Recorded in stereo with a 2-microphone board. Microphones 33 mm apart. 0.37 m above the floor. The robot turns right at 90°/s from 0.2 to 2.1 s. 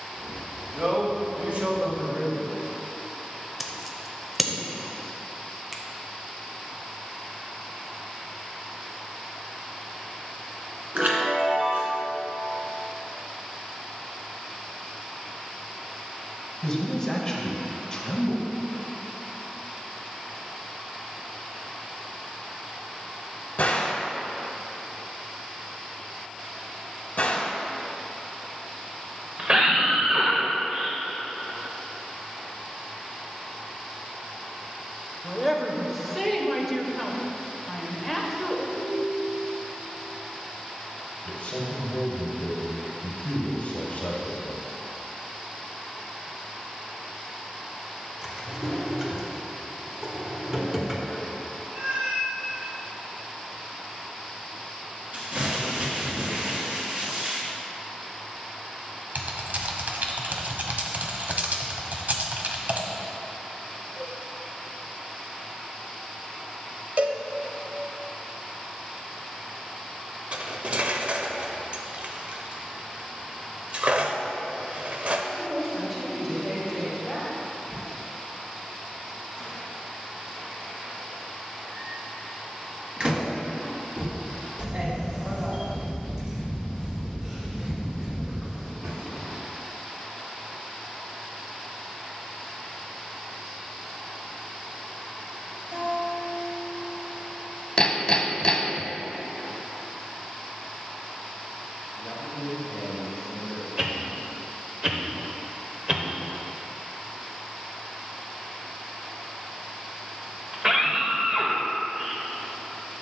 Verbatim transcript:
Go, you show them the real deal. His voice actually trembled. Whatever you say, my dear Count, I am at your order. If something more than good, you feel self-sacrifice. Did they take that? Hey, what about that? Nothing to pay, Mister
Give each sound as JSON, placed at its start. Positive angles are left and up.
{"t": 0.7, "sound": "a man speaking", "azimuth_deg": -175, "distance_m": 2.0}
{"t": 3.6, "sound": "scissors", "side_deg": -5, "distance_m": 0.8}
{"t": 5.7, "sound": "a finger snap", "side_deg": -15, "distance_m": 0.9}
{"t": 10.9, "sound": "a chime", "side_deg": -80, "distance_m": 1.8}
{"t": 16.6, "sound": "a man speaking", "side_deg": 25, "distance_m": 1.5}
{"t": 23.6, "sound": "a gunshot", "side_deg": 60, "distance_m": 1.2}
{"t": 29.4, "sound": "a scream", "side_deg": -40, "distance_m": 1.4}
{"t": 35.2, "sound": "a woman speaking", "side_deg": 0, "distance_m": 1.0}
{"t": 38.8, "sound": "a ringtone", "side_deg": -70, "distance_m": 0.8}
{"t": 41.2, "sound": "a man speaking", "side_deg": 60, "distance_m": 1.7}
{"t": 48.2, "sound": "a drawer", "side_deg": -25, "distance_m": 1.5}
{"t": 51.7, "sound": "a cat meowing", "side_deg": -60, "distance_m": 2.5}
{"t": 55.1, "sound": "crumpling", "side_deg": -55, "distance_m": 2.0}
{"t": 59.1, "sound": "typing on a keyboard", "side_deg": -75, "distance_m": 0.9}
{"t": 64.0, "sound": "a cowbell", "side_deg": -10, "distance_m": 1.0}
{"t": 67.0, "sound": "a cowbell", "side_deg": -60, "distance_m": 0.6}
{"t": 70.3, "sound": "cutlery clinking", "side_deg": -50, "distance_m": 0.5}
{"t": 75.4, "sound": "a woman speaking", "side_deg": -25, "distance_m": 2.0}
{"t": 77.7, "sound": "a door slam", "side_deg": -40, "distance_m": 1.5}
{"t": 84.6, "sound": "a camera shutter", "side_deg": -30, "distance_m": 1.5}
{"t": 88.8, "sound": "a thud", "side_deg": -80, "distance_m": 2.0}
{"t": 95.7, "sound": "a guitar", "side_deg": -55, "distance_m": 2.0}
{"t": 97.8, "sound": "hammering", "side_deg": 35, "distance_m": 0.5}
{"t": 102.0, "sound": "a man speaking", "side_deg": 20, "distance_m": 2.5}
{"t": 103.8, "sound": "a whoosh", "side_deg": -25, "distance_m": 0.9}
{"t": 110.5, "sound": "a scream", "side_deg": -30, "distance_m": 1.4}